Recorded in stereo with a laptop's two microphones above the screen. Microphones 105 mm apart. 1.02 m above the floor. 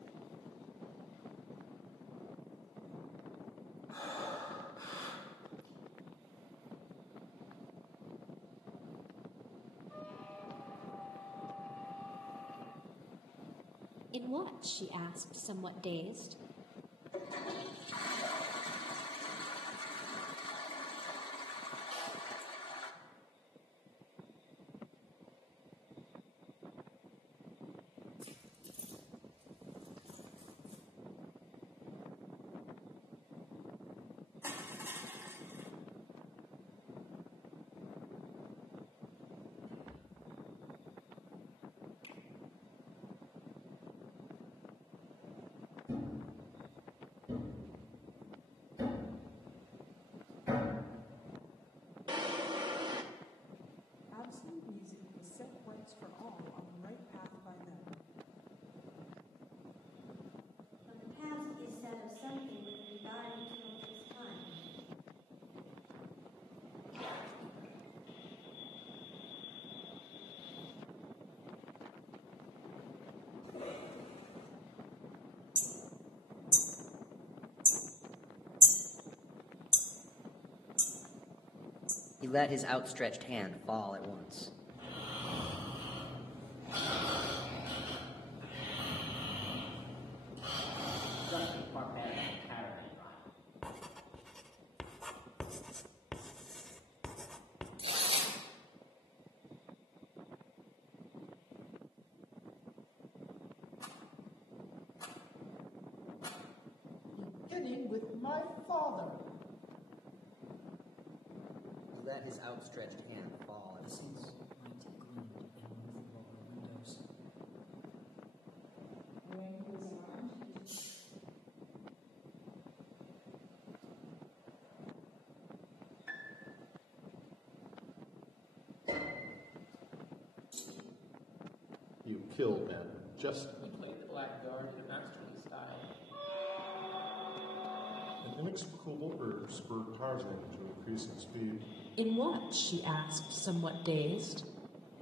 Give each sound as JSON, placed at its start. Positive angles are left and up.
{"t": 3.9, "sound": "breathing", "side_deg": 30, "distance_m": 6.0}
{"t": 9.9, "sound": "a squeak", "side_deg": 10, "distance_m": 1.3}
{"t": 14.1, "sound": "a woman speaking", "side_deg": -55, "distance_m": 0.5}
{"t": 17.1, "sound": "a toilet flushing", "side_deg": 55, "distance_m": 1.1}
{"t": 21.9, "sound": "a snare drum", "side_deg": -80, "distance_m": 4.5}
{"t": 28.2, "sound": "keys jangling", "side_deg": -65, "distance_m": 2.5}
{"t": 34.4, "sound": "crushing", "side_deg": -25, "distance_m": 1.1}
{"t": 39.7, "sound": "whispering", "side_deg": -65, "distance_m": 3.0}
{"t": 42.0, "sound": "a finger snap", "side_deg": 70, "distance_m": 2.5}
{"t": 45.9, "sound": "a thud", "side_deg": -25, "distance_m": 7.0}
{"t": 52.1, "sound": "a drawer", "side_deg": -45, "distance_m": 1.0}
{"t": 54.1, "sound": "a woman speaking", "side_deg": 30, "distance_m": 1.8}
{"t": 60.9, "sound": "a woman speaking", "side_deg": -20, "distance_m": 7.5}
{"t": 66.9, "sound": "a splash", "side_deg": 0, "distance_m": 7.5}
{"t": 73.4, "sound": "a cough", "side_deg": 75, "distance_m": 1.3}
{"t": 75.5, "sound": "hammering", "side_deg": -55, "distance_m": 1.0}
{"t": 82.2, "sound": "a man speaking", "side_deg": 5, "distance_m": 0.7}
{"t": 84.7, "sound": "snoring", "side_deg": -20, "distance_m": 6.0}
{"t": 91.3, "sound": "a man speaking", "side_deg": 30, "distance_m": 2.0}
{"t": 93.6, "sound": "writing", "side_deg": 5, "distance_m": 0.7}
{"t": 97.8, "sound": "tearing paper", "side_deg": -70, "distance_m": 3.0}
{"t": 103.8, "sound": "a rattle", "side_deg": 40, "distance_m": 1.7}
{"t": 107.2, "sound": "a woman speaking", "side_deg": 60, "distance_m": 1.1}
{"t": 111.9, "sound": "a man speaking", "side_deg": -35, "distance_m": 0.8}
{"t": 113.8, "sound": "a man speaking", "side_deg": 55, "distance_m": 2.0}
{"t": 119.2, "sound": "a woman speaking", "side_deg": 35, "distance_m": 3.0}
{"t": 120.7, "sound": "a hiss", "side_deg": 60, "distance_m": 3.0}
{"t": 126.1, "sound": "a piano", "side_deg": -15, "distance_m": 1.3}
{"t": 128.9, "sound": "a piano", "side_deg": -40, "distance_m": 3.0}
{"t": 130.5, "sound": "a clunk", "side_deg": -55, "distance_m": 0.7}
{"t": 132.1, "sound": "a man speaking", "side_deg": -50, "distance_m": 1.0}
{"t": 133.6, "sound": "a woman speaking", "side_deg": 70, "distance_m": 1.8}
{"t": 136.1, "sound": "a squeak", "side_deg": 20, "distance_m": 3.5}
{"t": 138.2, "sound": "a man speaking", "side_deg": -50, "distance_m": 1.1}
{"t": 142.0, "sound": "a woman speaking", "side_deg": -45, "distance_m": 0.6}